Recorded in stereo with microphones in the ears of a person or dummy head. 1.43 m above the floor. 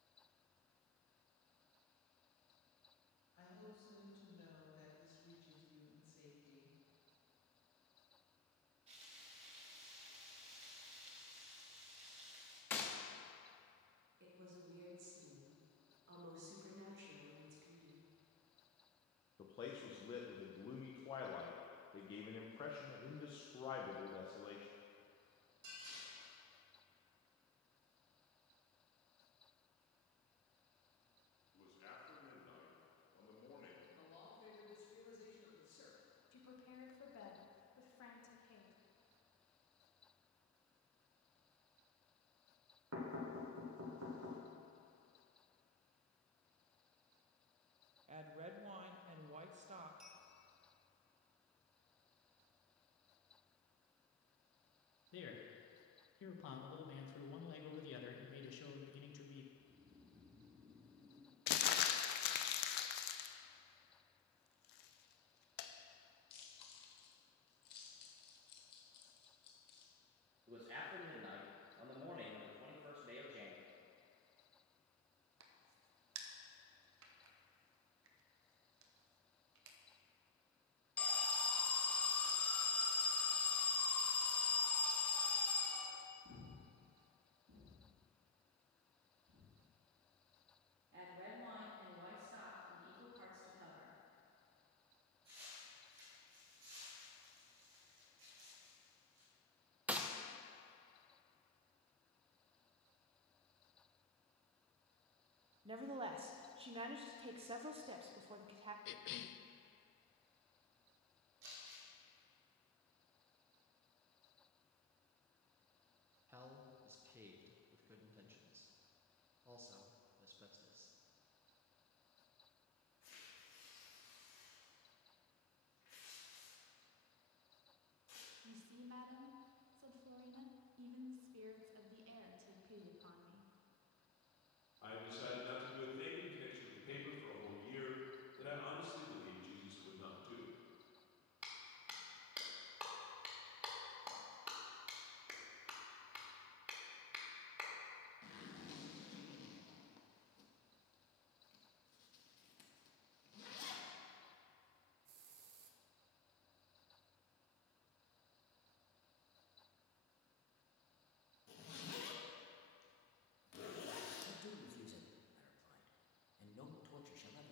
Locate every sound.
3.3 s a woman speaking: 45° left (ahead or behind), 3 m
8.9 s frying: 35° right (ahead or behind), 1.2 m
12.7 s a gunshot: 10° left (ahead or behind), 0.9 m
14.2 s a woman speaking: 60° right (ahead or behind), 1.6 m
19.4 s a man speaking: 20° left (ahead or behind), 0.6 m
25.6 s dishes clattering: 70° right (ahead or behind), 2 m
31.5 s a man speaking: 60° left (ahead or behind), 2.0 m
34.0 s a man speaking: 55° left (ahead or behind), 3 m
36.3 s a woman speaking: 75° left (ahead or behind), 1.4 m
42.9 s knocking: 90° right, 1.3 m
48.1 s a woman speaking: 35° right (ahead or behind), 0.6 m
50.0 s a clink: 5° right (ahead or behind), 0.8 m
55.1 s a man speaking: 70° left (ahead or behind), 1.0 m
59.5 s snoring: 30° right (ahead or behind), 1.4 m
61.5 s crumpling: 50° left (ahead or behind), 0.5 m
66.3 s chewing: 30° left (ahead or behind), 1.3 m
70.5 s a man speaking: 35° right (ahead or behind), 1.1 m
75.4 s a crack: 70° right (ahead or behind), 0.8 m
81.0 s an alarm: 10° left (ahead or behind), 0.8 m
86.2 s breathing: 80° right, 2.5 m
90.9 s a woman speaking: 70° right (ahead or behind), 2.5 m
95.2 s footsteps: 30° right (ahead or behind), 2.5 m; by 99.3 s 65° right (ahead or behind), 4 m
99.9 s a gunshot: 10° right (ahead or behind), 0.5 m
105.7 s a woman speaking: 30° right (ahead or behind), 0.6 m
108.8 s a cough: 60° left (ahead or behind), 0.6 m
111.4 s crumpling: 65° right (ahead or behind), 1.6 m
116.3 s a man speaking: 15° right (ahead or behind), 0.9 m
123.0 s tearing paper: 40° left (ahead or behind), 2.5 m
128.4 s a woman speaking: 70° right (ahead or behind), 0.8 m
134.8 s a man speaking: 60° left (ahead or behind), 3.5 m
141.4 s a clap: 10° right (ahead or behind), 1.6 m
148.2 s a zipper: 50° left (ahead or behind), 1.2 m
155.1 s a hiss: 55° right (ahead or behind), 0.5 m
161.5 s a zipper: 50° left (ahead or behind), 1.0 m
164.2 s a man speaking: 55° left (ahead or behind), 1.1 m